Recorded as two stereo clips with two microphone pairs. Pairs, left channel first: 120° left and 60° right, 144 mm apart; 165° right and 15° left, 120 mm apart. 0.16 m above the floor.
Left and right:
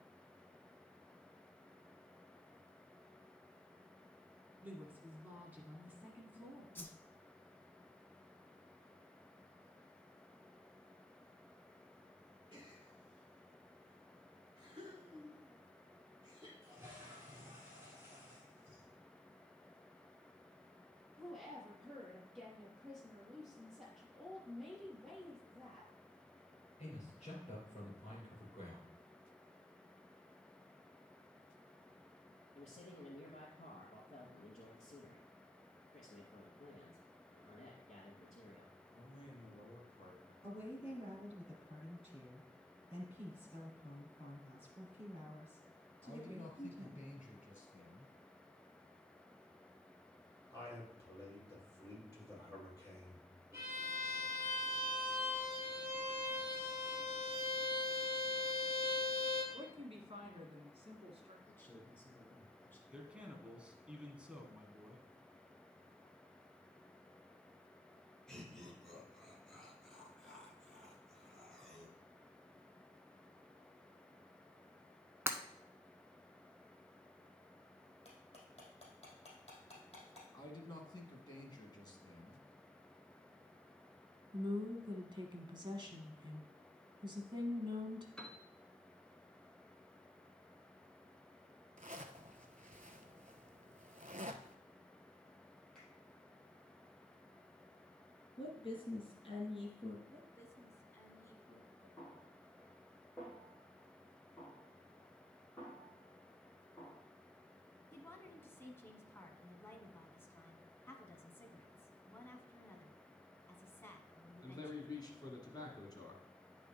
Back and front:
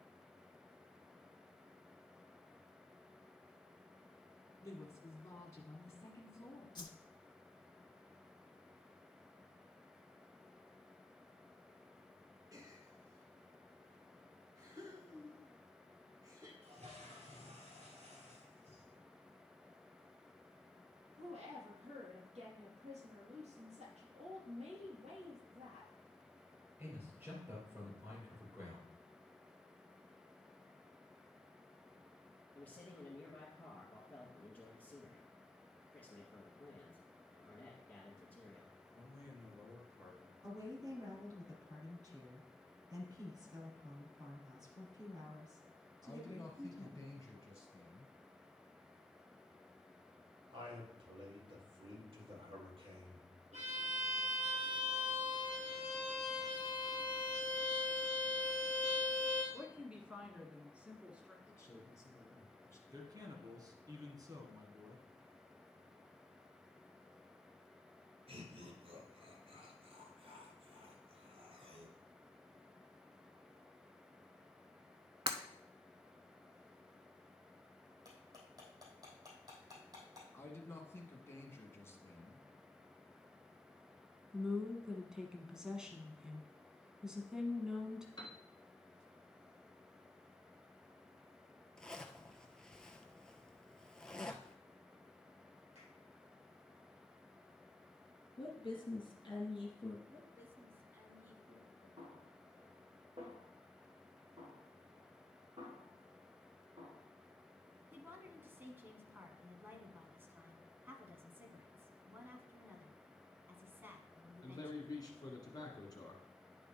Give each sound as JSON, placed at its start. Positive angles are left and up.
{"t": 4.6, "sound": "a woman speaking", "azimuth_deg": -130, "distance_m": 1.4}
{"t": 6.8, "sound": "a whoosh", "azimuth_deg": -175, "distance_m": 0.6}
{"t": 12.5, "sound": "a gasp", "azimuth_deg": -25, "distance_m": 2.0}
{"t": 16.6, "sound": "a toilet flushing", "azimuth_deg": 10, "distance_m": 3.5}
{"t": 21.2, "sound": "a woman speaking", "azimuth_deg": 30, "distance_m": 3.5}
{"t": 26.8, "sound": "a man speaking", "azimuth_deg": 80, "distance_m": 3.0}
{"t": 32.5, "sound": "a man speaking", "azimuth_deg": 120, "distance_m": 2.0}
{"t": 38.9, "sound": "a man speaking", "azimuth_deg": 80, "distance_m": 2.0}
{"t": 40.4, "sound": "a woman speaking", "azimuth_deg": 70, "distance_m": 4.0}
{"t": 46.0, "sound": "a man speaking", "azimuth_deg": 135, "distance_m": 2.5}
{"t": 50.5, "sound": "a man speaking", "azimuth_deg": 55, "distance_m": 5.0}
{"t": 53.5, "sound": "a violin", "azimuth_deg": 10, "distance_m": 4.0}
{"t": 59.5, "sound": "a woman speaking", "azimuth_deg": -60, "distance_m": 1.5}
{"t": 61.5, "sound": "a man speaking", "azimuth_deg": 175, "distance_m": 1.8}
{"t": 62.9, "sound": "a man speaking", "azimuth_deg": 10, "distance_m": 1.3}
{"t": 68.3, "sound": "laughter", "azimuth_deg": 35, "distance_m": 2.5}
{"t": 75.3, "sound": "breaking glass", "azimuth_deg": 5, "distance_m": 0.6}
{"t": 78.0, "sound": "cutlery clinking", "azimuth_deg": 70, "distance_m": 3.5}
{"t": 80.3, "sound": "a man speaking", "azimuth_deg": 145, "distance_m": 1.3}
{"t": 84.3, "sound": "a woman speaking", "azimuth_deg": -65, "distance_m": 1.2}
{"t": 88.2, "sound": "a piano", "azimuth_deg": -160, "distance_m": 1.0}
{"t": 91.8, "sound": "a zipper", "azimuth_deg": -80, "distance_m": 0.7}
{"t": 95.8, "sound": "a finger snap", "azimuth_deg": 35, "distance_m": 4.5}
{"t": 98.4, "sound": "a woman speaking", "azimuth_deg": 155, "distance_m": 2.5}
{"t": 100.1, "sound": "a woman speaking", "azimuth_deg": 70, "distance_m": 1.2}
{"t": 102.0, "sound": "a snare drum", "azimuth_deg": 50, "distance_m": 3.5}
{"t": 107.9, "sound": "a woman speaking", "azimuth_deg": 70, "distance_m": 1.1}
{"t": 114.4, "sound": "a man speaking", "azimuth_deg": 165, "distance_m": 1.6}